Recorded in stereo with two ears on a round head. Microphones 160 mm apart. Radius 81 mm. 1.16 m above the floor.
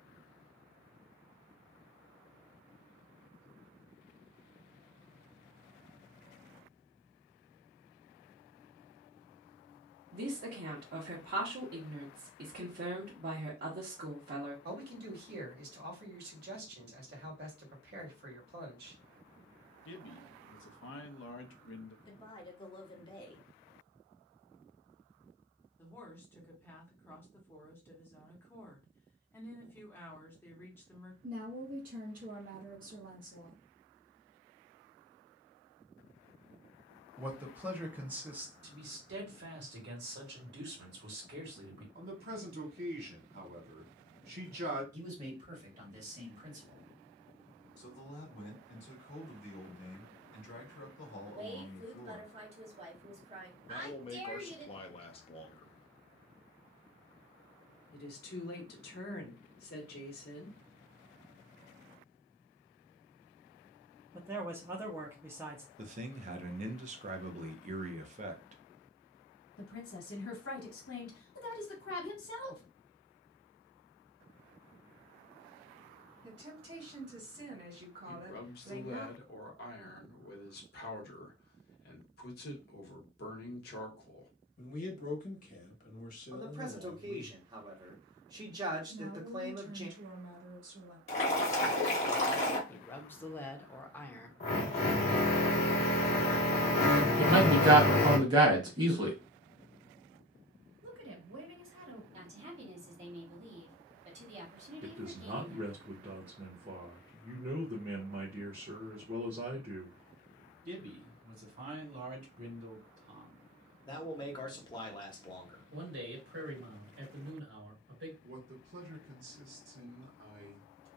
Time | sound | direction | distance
10.1 | a woman speaking | 55° right (ahead or behind) | 0.9 m
14.7 | a man speaking | 60° right (ahead or behind) | 1.2 m
19.9 | a man speaking | 70° left (ahead or behind) | 0.6 m
22.1 | a woman speaking | 25° left (ahead or behind) | 1.0 m
25.8 | a woman speaking | 10° left (ahead or behind) | 0.8 m
31.2 | a woman speaking | 50° right (ahead or behind) | 0.7 m
37.2 | a man speaking | 10° right (ahead or behind) | 0.8 m
38.6 | a man speaking | 65° right (ahead or behind) | 1.3 m
42.0 | a man speaking | 60° right (ahead or behind) | 1.5 m
44.9 | a man speaking | 40° right (ahead or behind) | 1.2 m
47.8 | a man speaking | 65° left (ahead or behind) | 1.0 m
51.3 | a woman speaking | 35° right (ahead or behind) | 1.3 m
53.7 | a man speaking | 30° left (ahead or behind) | 0.5 m
57.9 | a woman speaking | 55° left (ahead or behind) | 1.1 m
64.1 | a man speaking | 15° right (ahead or behind) | 0.6 m
65.8 | a man speaking | 40° right (ahead or behind) | 0.5 m
69.6 | a woman speaking | 70° left (ahead or behind) | 1.2 m
76.2 | a woman speaking | 45° right (ahead or behind) | 1.6 m
78.1 | a man speaking | 55° left (ahead or behind) | 0.9 m
84.6 | a man speaking | 50° left (ahead or behind) | 1.2 m
86.3 | a man speaking | 20° right (ahead or behind) | 0.8 m
88.9 | a woman speaking | 75° right (ahead or behind) | 1.2 m
91.1 | boiling | 40° left (ahead or behind) | 1.1 m
92.7 | a man speaking | 10° left (ahead or behind) | 0.6 m
94.4 | a drill | 55° left (ahead or behind) | 1.1 m
97.2 | a man speaking | 25° right (ahead or behind) | 1.1 m
100.8 | a woman speaking | 75° right (ahead or behind) | 1.2 m
102.1 | a woman speaking | 35° right (ahead or behind) | 1.2 m
104.8 | a man speaking | 30° right (ahead or behind) | 0.8 m
110.7 | a man speaking | 45° right (ahead or behind) | 1.6 m
113.9 | a man speaking | 25° left (ahead or behind) | 0.9 m
115.7 | a man speaking | 60° right (ahead or behind) | 1.3 m
118.2 | a man speaking | 70° right (ahead or behind) | 1.0 m